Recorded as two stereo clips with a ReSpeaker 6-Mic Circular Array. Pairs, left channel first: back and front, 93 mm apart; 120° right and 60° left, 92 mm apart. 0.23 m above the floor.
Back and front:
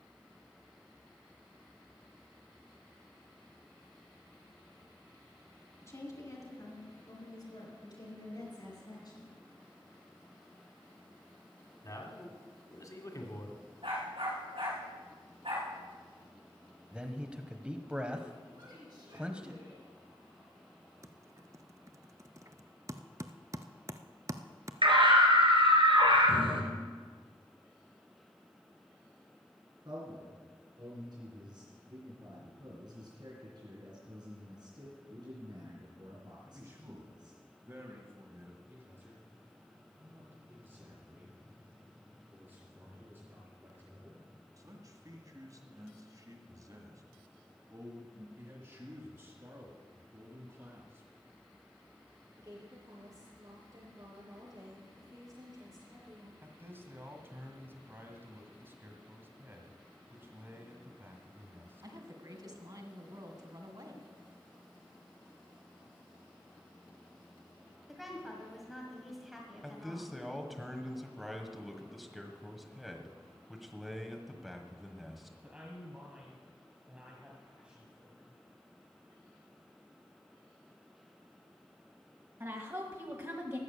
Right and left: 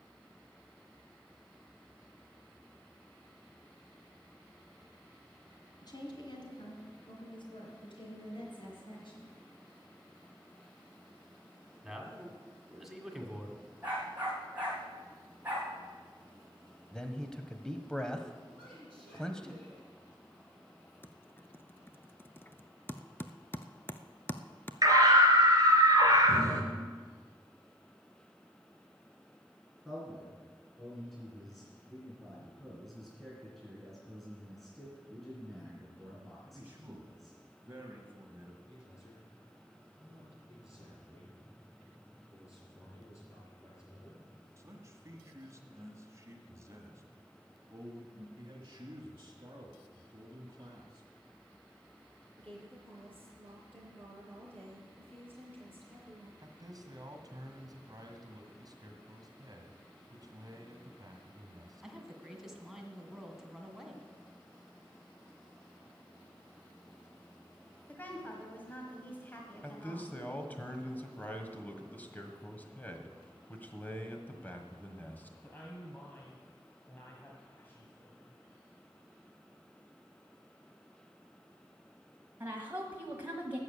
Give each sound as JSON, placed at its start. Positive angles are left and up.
{"t": 5.8, "sound": "a woman speaking", "azimuth_deg": -130, "distance_m": 2.0}
{"t": 11.8, "sound": "a man speaking", "azimuth_deg": 145, "distance_m": 1.8}
{"t": 13.8, "sound": "a dog barking", "azimuth_deg": -15, "distance_m": 4.5}
{"t": 16.9, "sound": "a man speaking", "azimuth_deg": -50, "distance_m": 1.0}
{"t": 18.5, "sound": "a woman speaking", "azimuth_deg": -40, "distance_m": 5.5}
{"t": 21.0, "sound": "typing on a keyboard", "azimuth_deg": -55, "distance_m": 0.6}
{"t": 24.8, "sound": "a scream", "azimuth_deg": 15, "distance_m": 3.0}
{"t": 29.9, "sound": "a man speaking", "azimuth_deg": -30, "distance_m": 3.0}
{"t": 36.5, "sound": "a man speaking", "azimuth_deg": 10, "distance_m": 1.3}
{"t": 38.7, "sound": "a man speaking", "azimuth_deg": -65, "distance_m": 5.5}
{"t": 44.6, "sound": "a man speaking", "azimuth_deg": 25, "distance_m": 1.6}
{"t": 48.4, "sound": "a man speaking", "azimuth_deg": 30, "distance_m": 1.6}
{"t": 52.4, "sound": "a woman speaking", "azimuth_deg": -50, "distance_m": 6.0}
{"t": 56.4, "sound": "a man speaking", "azimuth_deg": 50, "distance_m": 2.0}
{"t": 61.8, "sound": "a woman speaking", "azimuth_deg": -25, "distance_m": 2.0}
{"t": 67.9, "sound": "a woman speaking", "azimuth_deg": -85, "distance_m": 1.6}
{"t": 69.6, "sound": "a man speaking", "azimuth_deg": -85, "distance_m": 1.4}
{"t": 75.4, "sound": "a woman speaking", "azimuth_deg": -70, "distance_m": 1.9}
{"t": 82.4, "sound": "a woman speaking", "azimuth_deg": 15, "distance_m": 1.3}